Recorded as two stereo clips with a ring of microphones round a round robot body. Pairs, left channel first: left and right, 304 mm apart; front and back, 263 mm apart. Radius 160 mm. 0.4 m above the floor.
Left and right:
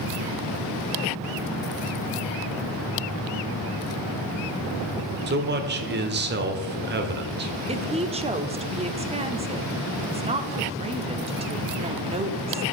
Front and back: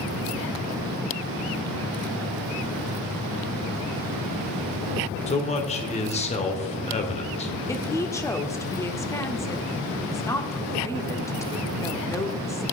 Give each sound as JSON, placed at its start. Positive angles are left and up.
{"t": 5.3, "sound": "a man speaking", "azimuth_deg": -55, "distance_m": 1.4}
{"t": 7.7, "sound": "a woman speaking", "azimuth_deg": -60, "distance_m": 0.9}